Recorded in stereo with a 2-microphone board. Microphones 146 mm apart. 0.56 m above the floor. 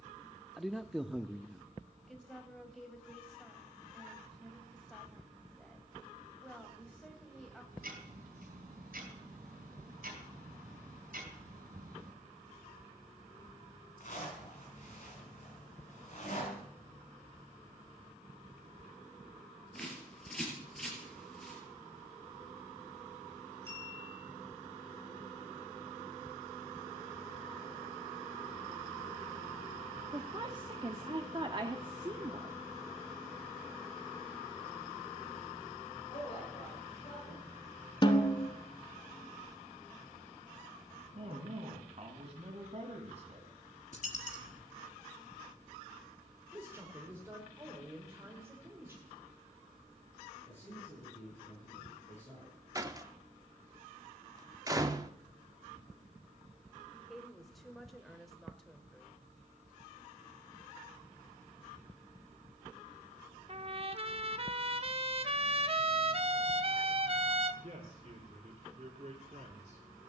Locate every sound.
0.6 s a man speaking: centre (ahead or behind), 0.6 m
2.1 s a woman speaking: centre (ahead or behind), 3 m
7.7 s ticking: 75° right (ahead or behind), 3.5 m
14.0 s a zipper: 55° left (ahead or behind), 5 m
19.8 s a bird: 5° left (ahead or behind), 4.5 m
23.7 s a clink: 15° left (ahead or behind), 5 m
30.1 s a woman speaking: 35° right (ahead or behind), 1.2 m
36.1 s a man speaking: 45° left (ahead or behind), 9 m
38.0 s a snare drum: 30° left (ahead or behind), 1.3 m
41.1 s a man speaking: 45° right (ahead or behind), 4 m
43.9 s a dropped coin: 50° left (ahead or behind), 1.8 m
46.5 s a man speaking: 15° right (ahead or behind), 2.5 m
50.5 s a man speaking: 30° left (ahead or behind), 9.5 m
52.8 s a door slam: 25° right (ahead or behind), 0.9 m
57.1 s a woman speaking: centre (ahead or behind), 1.7 m
63.5 s a trumpet: 40° right (ahead or behind), 0.8 m
67.6 s a man speaking: 40° right (ahead or behind), 2 m